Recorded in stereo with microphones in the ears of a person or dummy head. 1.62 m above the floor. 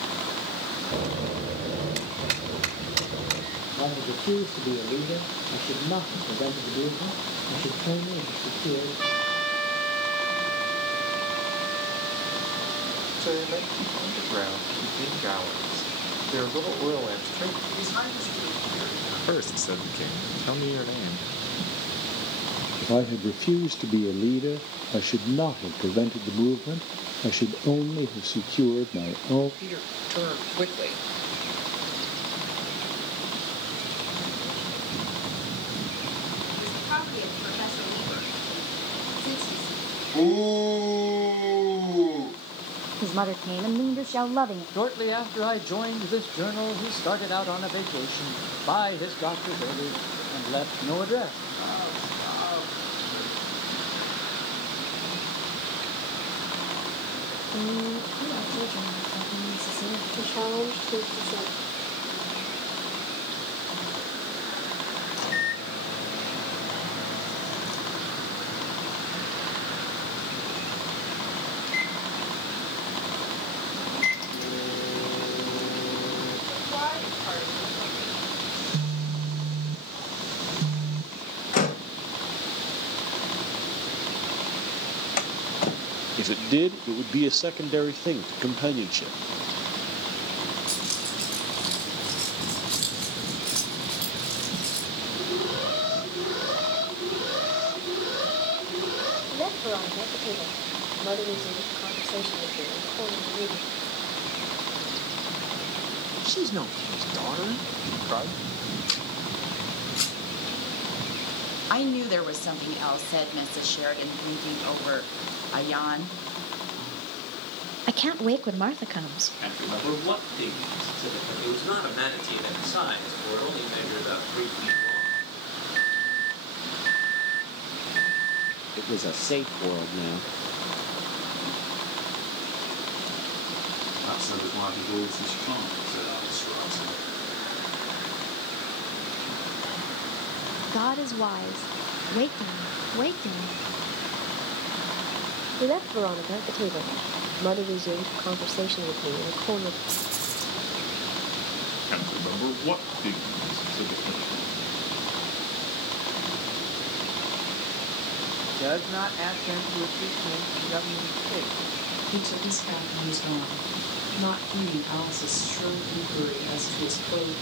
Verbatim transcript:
I was accused to be a leader. I should not have prevented the business. I should plainly have secured. So they make underground in galleries. There are little oil lamps traded. His Highness First, said the king, tell me your name. If I had refused to be a leader, I should not have prevented the movement. I should only have secured my own... Peter turned quickly. It's the property of Professor Lieber. Since he's... Ooh! His mother came and lingered out loving it. Shortly after I joined this journal, he started out on a vacation by his doctor's orders and left no address. The challenge takes us up. If it did, it would be a secondary thing to companionship. Left Veronica at the table. Mother resumed the conversation with her and cornered the reading. She's no king's daughter, he cried. I knew there was something else, said Missus Sheridan, blinking over a yawn. I can't wake when Martha comes. And remember what thing specifically? It was not a manatee of any size, for it only measured about three feet long. It was a safe world now. Perhaps that was why he always this plant, said Alice. God is wise. Waking, waking. We left Veronica at the table. Mother resumed her conversation with me in a corner. Can't remember what things, said the king. Does not ask him to appreciate the governor's case. He took his hat and was gone, not heeding Alice's shrewd inquiry as to his clothing.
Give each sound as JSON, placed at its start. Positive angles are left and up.
{"t": 0.9, "sound": "a bell", "side_deg": -40, "distance_m": 4.0}
{"t": 3.7, "sound": "a man speaking", "side_deg": 35, "distance_m": 1.8}
{"t": 9.0, "sound": "a trumpet", "side_deg": 0, "distance_m": 2.0}
{"t": 13.2, "sound": "a man speaking", "side_deg": -20, "distance_m": 3.0}
{"t": 17.7, "sound": "a man speaking", "side_deg": 65, "distance_m": 7.5}
{"t": 19.3, "sound": "a man speaking", "side_deg": 75, "distance_m": 1.3}
{"t": 22.8, "sound": "a man speaking", "side_deg": 20, "distance_m": 0.9}
{"t": 29.6, "sound": "a man speaking", "side_deg": -45, "distance_m": 2.0}
{"t": 36.5, "sound": "a woman speaking", "side_deg": 65, "distance_m": 7.0}
{"t": 40.1, "sound": "a shout", "side_deg": 10, "distance_m": 7.0}
{"t": 43.0, "sound": "a woman speaking", "side_deg": -15, "distance_m": 0.7}
{"t": 44.8, "sound": "a man speaking", "side_deg": 20, "distance_m": 1.1}
{"t": 51.5, "sound": "a man speaking", "side_deg": 65, "distance_m": 2.0}
{"t": 57.5, "sound": "a woman speaking", "side_deg": 40, "distance_m": 3.0}
{"t": 60.1, "sound": "a woman speaking", "side_deg": 10, "distance_m": 4.5}
{"t": 65.2, "sound": "a microwave", "side_deg": 65, "distance_m": 1.3}
{"t": 71.7, "sound": "a microwave", "side_deg": 55, "distance_m": 1.3}
{"t": 76.5, "sound": "a woman speaking", "side_deg": 10, "distance_m": 6.0}
{"t": 78.5, "sound": "a phone buzzing", "side_deg": -55, "distance_m": 1.3}
{"t": 81.5, "sound": "a door slam", "side_deg": 40, "distance_m": 1.5}
{"t": 86.2, "sound": "a man speaking", "side_deg": -20, "distance_m": 0.7}
{"t": 90.7, "sound": "keys jangling", "side_deg": 5, "distance_m": 4.5}
{"t": 95.1, "sound": "an alarm", "side_deg": 80, "distance_m": 8.5}
{"t": 99.3, "sound": "a woman speaking", "side_deg": 0, "distance_m": 4.0}
{"t": 106.2, "sound": "a man speaking", "side_deg": -20, "distance_m": 1.2}
{"t": 108.9, "sound": "a camera shutter", "side_deg": 75, "distance_m": 8.5}
{"t": 111.7, "sound": "a woman speaking", "side_deg": 85, "distance_m": 1.4}
{"t": 117.9, "sound": "a woman speaking", "side_deg": -40, "distance_m": 1.3}
{"t": 119.4, "sound": "a man speaking", "side_deg": 50, "distance_m": 5.0}
{"t": 121.4, "sound": "a man speaking", "side_deg": 75, "distance_m": 5.0}
{"t": 124.7, "sound": "a microwave", "side_deg": -50, "distance_m": 1.2}
{"t": 128.8, "sound": "a man speaking", "side_deg": 35, "distance_m": 0.6}
{"t": 134.0, "sound": "a man speaking", "side_deg": 75, "distance_m": 5.0}
{"t": 140.7, "sound": "a woman speaking", "side_deg": 50, "distance_m": 0.7}
{"t": 145.6, "sound": "a woman speaking", "side_deg": -25, "distance_m": 0.8}
{"t": 149.9, "sound": "keys jangling", "side_deg": -45, "distance_m": 3.0}
{"t": 151.9, "sound": "a man speaking", "side_deg": 45, "distance_m": 1.6}
{"t": 158.4, "sound": "a man speaking", "side_deg": -25, "distance_m": 1.2}
{"t": 162.1, "sound": "a woman speaking", "side_deg": 50, "distance_m": 5.5}